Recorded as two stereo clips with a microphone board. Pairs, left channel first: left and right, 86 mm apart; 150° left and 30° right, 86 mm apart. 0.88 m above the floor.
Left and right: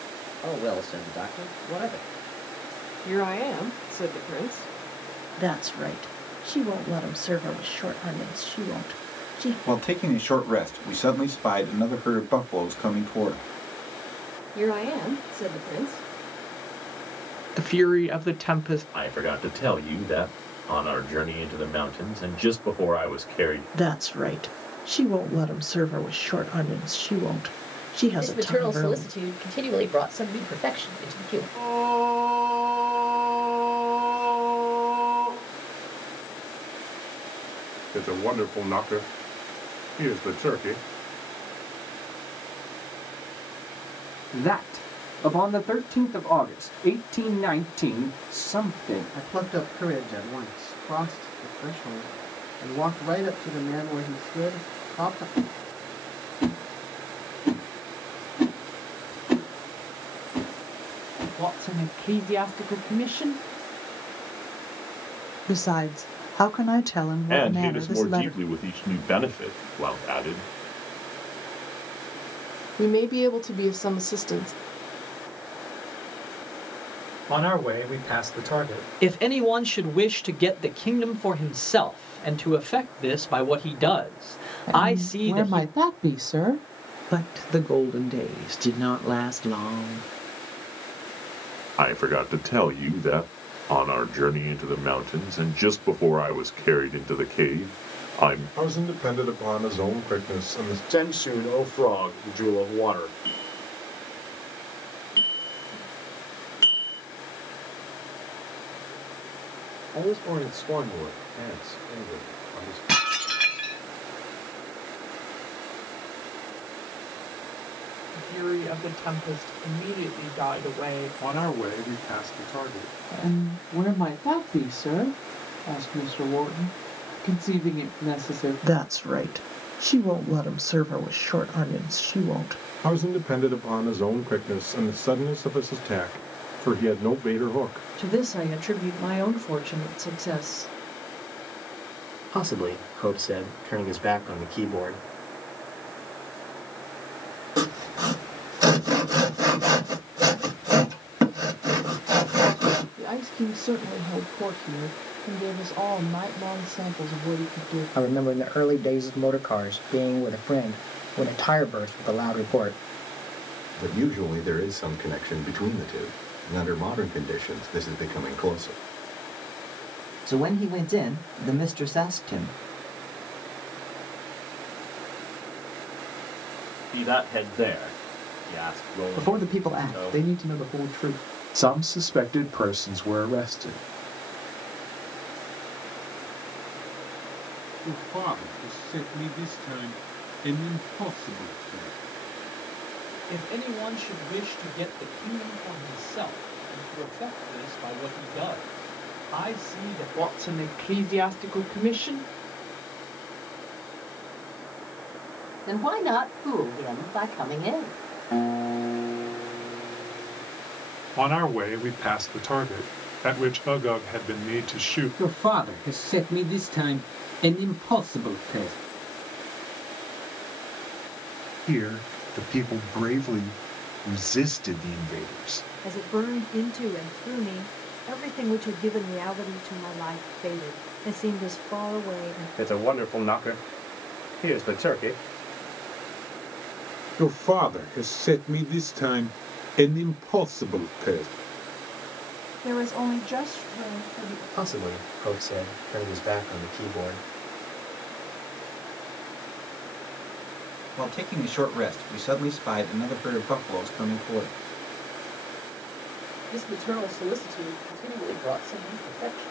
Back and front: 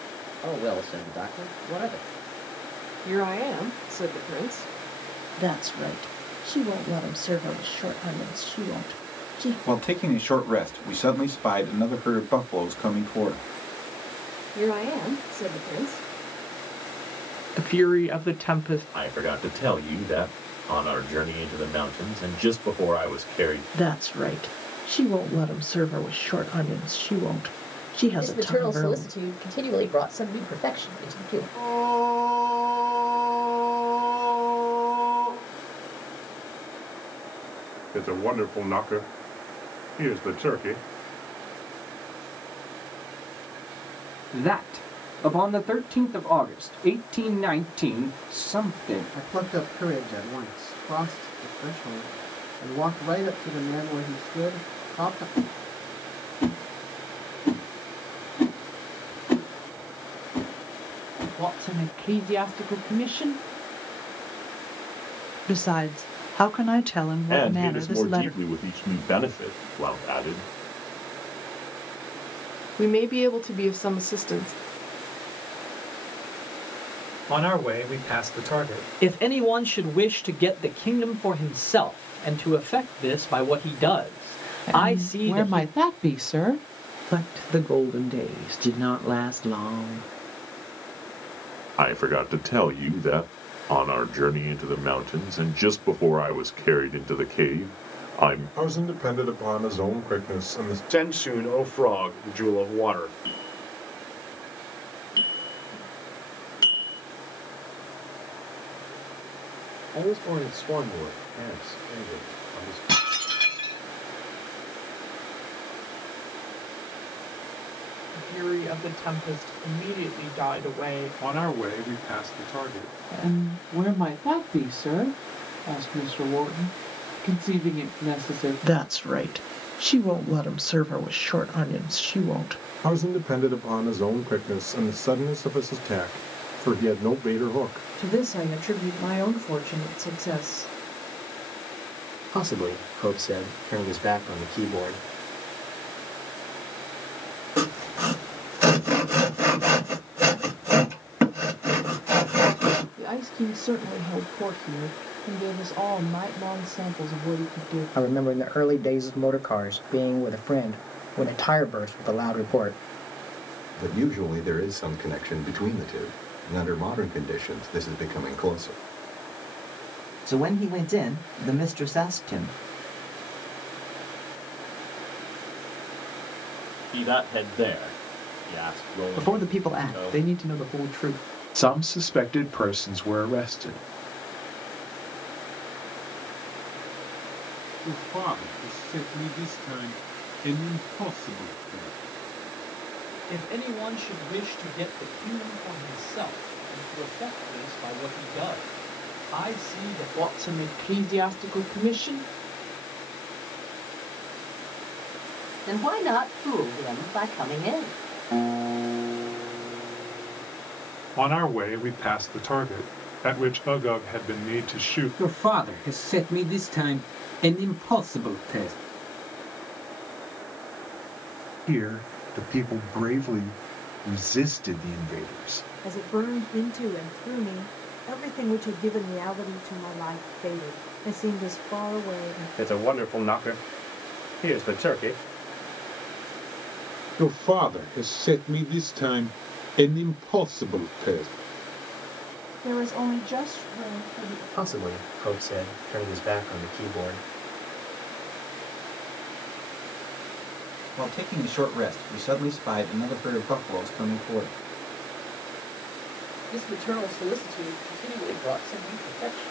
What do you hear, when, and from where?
0.4 s a man speaking: 20° left, 0.6 m
3.0 s a woman speaking: 25° left, 0.8 m
5.4 s a woman speaking: 15° right, 0.9 m
9.7 s a man speaking: 110° left, 1.0 m
14.6 s a woman speaking: 25° right, 0.9 m
17.6 s a woman speaking: 160° left, 0.5 m
18.9 s a man speaking: 15° left, 1.0 m
23.7 s a woman speaking: 175° right, 0.6 m
28.2 s a woman speaking: 170° left, 0.7 m
31.6 s singing: 160° right, 0.6 m
37.9 s a man speaking: 70° right, 0.8 m
44.3 s a man speaking: 40° left, 0.7 m
49.1 s a man speaking: 15° right, 1.6 m
55.4 s a whoosh: 160° right, 0.9 m
61.4 s a woman speaking: 65° right, 0.7 m
65.5 s a woman speaking: 75° left, 0.6 m
67.3 s a man speaking: 155° left, 0.8 m
72.8 s a woman speaking: 80° left, 0.6 m
77.3 s a man speaking: 75° right, 1.4 m
79.0 s a man speaking: 145° left, 0.6 m
84.7 s a woman speaking: 110° right, 0.5 m
87.1 s a woman speaking: 5° right, 0.5 m
91.8 s a man speaking: 55° right, 0.5 m
98.6 s a man speaking: 70° right, 1.3 m
100.9 s a man speaking: 75° left, 0.8 m
103.2 s a bell: 140° left, 0.8 m
109.9 s a man speaking: 50° right, 1.2 m
112.9 s dishes clattering: 10° right, 1.4 m
118.1 s a woman speaking: 75° right, 1.3 m
121.2 s a man speaking: 65° left, 0.6 m
123.1 s a woman speaking: 40° left, 0.7 m
128.6 s a woman speaking: 110° right, 0.6 m
132.8 s a man speaking: 35° right, 0.6 m
138.0 s a woman speaking: straight behind, 0.9 m
142.3 s a man speaking: 20° right, 1.5 m
147.6 s sawing: 80° right, 0.9 m
153.0 s a woman speaking: 65° right, 0.7 m
157.9 s a man speaking: 110° left, 0.7 m
163.8 s a man speaking: 60° right, 1.1 m
170.3 s a man speaking: 85° right, 1.4 m
176.9 s a man speaking: 40° right, 0.9 m
179.2 s a man speaking: 110° right, 0.8 m
181.6 s a man speaking: 130° right, 0.6 m
187.8 s a man speaking: 85° right, 1.6 m
193.3 s a man speaking: 70° right, 1.3 m
200.2 s a woman speaking: 20° right, 1.1 m
205.7 s a woman speaking: 70° right, 1.1 m
208.3 s a guitar: 20° left, 0.7 m
211.2 s a man speaking: 170° right, 0.8 m
215.2 s a man speaking: 85° right, 1.5 m
221.7 s a man speaking: 15° left, 0.8 m
225.8 s a woman speaking: 165° left, 0.8 m
232.6 s a man speaking: 110° left, 0.7 m
237.2 s a man speaking: 40° right, 0.7 m
242.6 s a woman speaking: 10° right, 1.4 m
244.5 s a man speaking: 90° right, 1.4 m
251.0 s a man speaking: 5° right, 1.6 m
256.5 s a woman speaking: 140° right, 1.0 m